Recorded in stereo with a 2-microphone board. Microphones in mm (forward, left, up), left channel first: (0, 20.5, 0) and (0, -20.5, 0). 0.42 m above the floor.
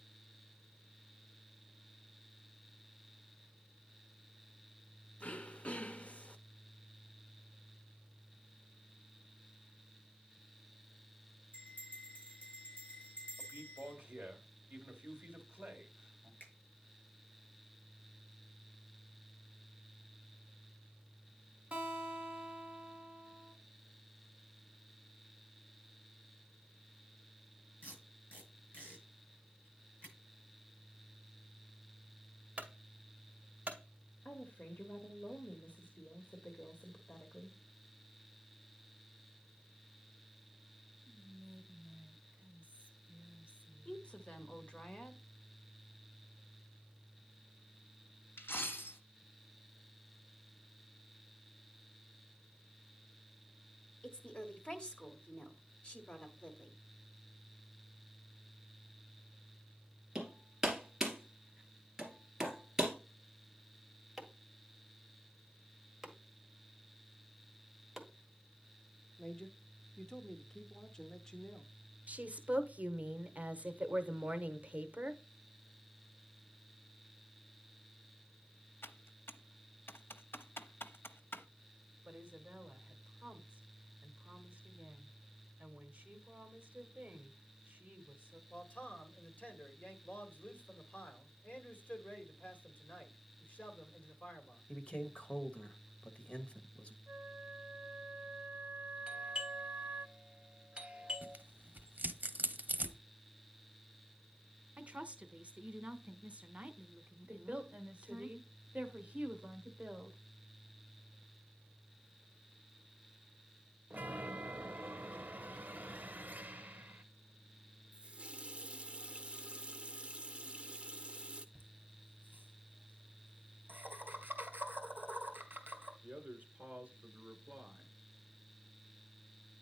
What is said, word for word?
A deep bog here, even a few feet of clay. I'm afraid you're rather lonely, Missus Beale, said the girl sympathetically. Midnight conspiracy. Heaps of them, old Dryad. It's the early French school, you know, she brought up glibly. Major, you told me to keep watch and let you know. She spoke, you mean, as if it were the morning paper? But Isabella had promised and promised again. And when she promised a thing, she was so... While Tom and the tender yanked logs loose from the pile, Andrew stood ready to pass them tonight. He shoved them into the firebox. He became colder, but the infant was... I trust, at least, that you do not think Mister Knightley looking They ill. built them this time. Therefore he would learn to build. The others paused for the reply.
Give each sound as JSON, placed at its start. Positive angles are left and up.
{"t": 5.2, "sound": "throat clearing", "side_deg": 40, "distance_m": 0.6}
{"t": 11.5, "sound": "a bell", "side_deg": 45, "distance_m": 4.0}
{"t": 13.4, "sound": "a man speaking", "side_deg": -30, "distance_m": 2.5}
{"t": 16.4, "sound": "a finger snap", "side_deg": 50, "distance_m": 5.0}
{"t": 21.7, "sound": "a guitar", "side_deg": -35, "distance_m": 1.9}
{"t": 27.8, "sound": "tape being pulled", "side_deg": 40, "distance_m": 6.5}
{"t": 32.6, "sound": "a clunk", "side_deg": -40, "distance_m": 2.5}
{"t": 34.2, "sound": "a woman speaking", "side_deg": 45, "distance_m": 1.2}
{"t": 41.0, "sound": "whispering", "side_deg": -40, "distance_m": 1.9}
{"t": 43.9, "sound": "a woman speaking", "side_deg": 30, "distance_m": 1.3}
{"t": 48.4, "sound": "a dropped coin", "side_deg": 85, "distance_m": 1.1}
{"t": 54.0, "sound": "a woman speaking", "side_deg": 35, "distance_m": 1.4}
{"t": 60.1, "sound": "hammering", "side_deg": -15, "distance_m": 2.5}
{"t": 64.2, "sound": "chopping", "side_deg": -5, "distance_m": 1.7}
{"t": 69.2, "sound": "a man speaking", "side_deg": 15, "distance_m": 0.8}
{"t": 72.1, "sound": "a woman speaking", "side_deg": -40, "distance_m": 0.9}
{"t": 78.8, "sound": "typing on a keyboard", "side_deg": 75, "distance_m": 0.7}
{"t": 82.0, "sound": "a woman speaking", "side_deg": -35, "distance_m": 1.7}
{"t": 88.5, "sound": "a man speaking", "side_deg": 40, "distance_m": 1.8}
{"t": 94.7, "sound": "a man speaking", "side_deg": 30, "distance_m": 1.3}
{"t": 97.1, "sound": "a flute", "side_deg": -55, "distance_m": 1.4}
{"t": 99.1, "sound": "a doorbell", "side_deg": -25, "distance_m": 1.8}
{"t": 101.2, "sound": "tearing paper", "side_deg": -50, "distance_m": 0.9}
{"t": 104.8, "sound": "a woman speaking", "side_deg": -35, "distance_m": 0.9}
{"t": 107.3, "sound": "a woman speaking", "side_deg": -35, "distance_m": 1.4}
{"t": 113.9, "sound": "a chime", "side_deg": -50, "distance_m": 0.5}
{"t": 117.9, "sound": "a running tap", "side_deg": -30, "distance_m": 0.7}
{"t": 121.5, "sound": "laughter", "side_deg": -55, "distance_m": 3.0}
{"t": 126.0, "sound": "a man speaking", "side_deg": -45, "distance_m": 1.6}